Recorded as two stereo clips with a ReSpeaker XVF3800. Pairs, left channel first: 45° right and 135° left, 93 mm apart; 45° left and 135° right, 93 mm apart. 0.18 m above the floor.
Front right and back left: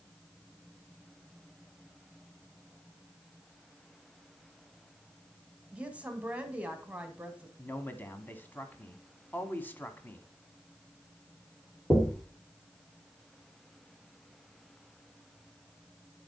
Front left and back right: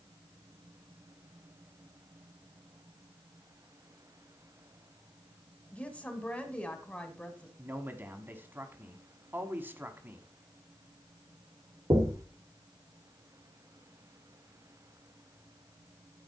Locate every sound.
5.7 s a woman speaking: 90° left, 1.3 m
7.6 s a man speaking: 90° right, 1.2 m
11.9 s knocking: 125° right, 1.2 m